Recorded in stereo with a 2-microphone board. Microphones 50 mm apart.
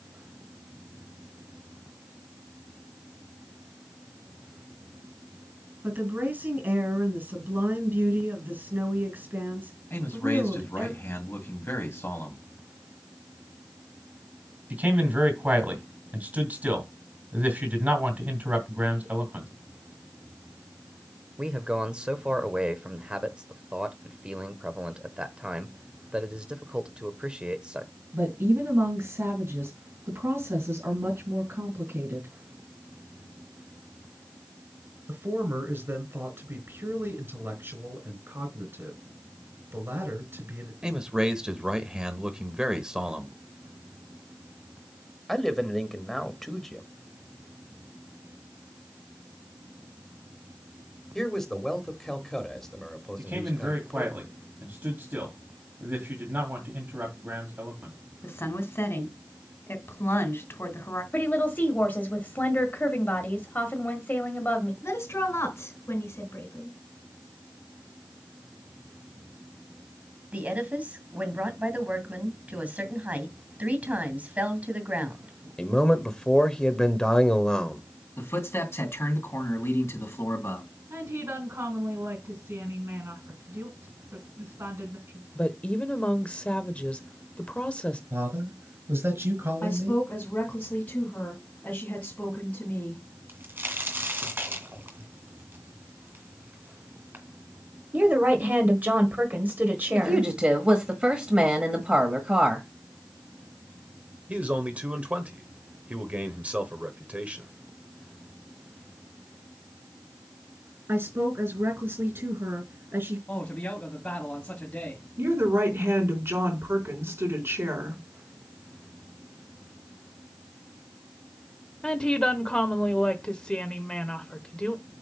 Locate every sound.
5.8 s a woman speaking: 45° right (ahead or behind), 3 m
9.9 s a man speaking: 55° left (ahead or behind), 2.5 m
14.7 s a man speaking: 40° right (ahead or behind), 2.5 m
21.4 s a man speaking: 25° right (ahead or behind), 0.9 m
28.1 s a woman speaking: 65° right (ahead or behind), 3 m
35.1 s a man speaking: 60° right (ahead or behind), 3.5 m
40.8 s a man speaking: 15° right (ahead or behind), 1.2 m
45.3 s a man speaking: 5° left (ahead or behind), 1.1 m
51.1 s a man speaking: 10° left (ahead or behind), 1.5 m
53.2 s a man speaking: 50° right (ahead or behind), 2.5 m
58.2 s a woman speaking: 65° left (ahead or behind), 2 m
61.1 s a woman speaking: 40° left (ahead or behind), 1.6 m
64.8 s a woman speaking: 70° left (ahead or behind), 3.5 m
70.3 s a woman speaking: 35° right (ahead or behind), 2.5 m
75.6 s a man speaking: 15° left (ahead or behind), 1.0 m
78.2 s a man speaking: 65° left (ahead or behind), 3 m
80.9 s a woman speaking: 70° right (ahead or behind), 4 m
85.3 s a woman speaking: 25° left (ahead or behind), 0.9 m
88.1 s a man speaking: 60° right (ahead or behind), 4.5 m
89.6 s a woman speaking: 35° left (ahead or behind), 2.5 m
93.3 s a crack: 50° right (ahead or behind), 2 m
97.9 s a woman speaking: 45° right (ahead or behind), 1.5 m
99.9 s a woman speaking: 25° right (ahead or behind), 1.3 m
104.3 s a man speaking: 35° right (ahead or behind), 1.1 m
110.9 s a woman speaking: 55° right (ahead or behind), 4 m
113.3 s a man speaking: 35° left (ahead or behind), 2 m
115.2 s a woman speaking: 60° right (ahead or behind), 4 m
121.8 s a woman speaking: 20° left (ahead or behind), 0.8 m